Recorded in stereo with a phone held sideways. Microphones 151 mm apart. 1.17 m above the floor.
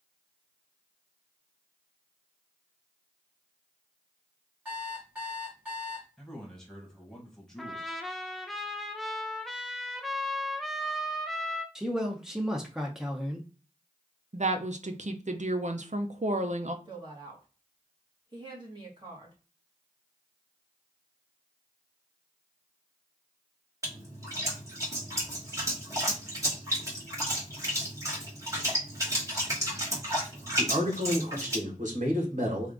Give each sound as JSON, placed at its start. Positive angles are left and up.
{"t": 4.7, "sound": "an alarm clock", "side_deg": -10, "distance_m": 2.0}
{"t": 6.2, "sound": "a man speaking", "side_deg": 5, "distance_m": 1.5}
{"t": 7.6, "sound": "a trumpet", "side_deg": 0, "distance_m": 0.6}
{"t": 11.8, "sound": "a man speaking", "side_deg": -5, "distance_m": 0.6}
{"t": 14.3, "sound": "a woman speaking", "side_deg": -55, "distance_m": 0.5}
{"t": 16.9, "sound": "a woman speaking", "side_deg": -30, "distance_m": 1.6}
{"t": 23.8, "sound": "a splash", "side_deg": -20, "distance_m": 1.4}
{"t": 30.6, "sound": "a man speaking", "side_deg": -60, "distance_m": 1.5}